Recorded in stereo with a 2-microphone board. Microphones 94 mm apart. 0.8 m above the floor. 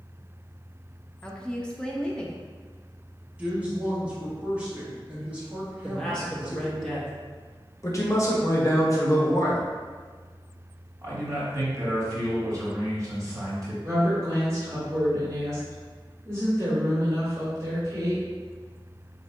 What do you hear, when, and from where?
1.2 s a woman speaking: 10° left (ahead or behind), 0.5 m
3.4 s a woman speaking: 15° right (ahead or behind), 1.1 m
5.8 s a man speaking: 10° left (ahead or behind), 1.0 m
7.8 s a man speaking: 35° left (ahead or behind), 0.7 m
11.0 s a man speaking: 35° right (ahead or behind), 1.2 m
13.8 s a woman speaking: 30° right (ahead or behind), 1.7 m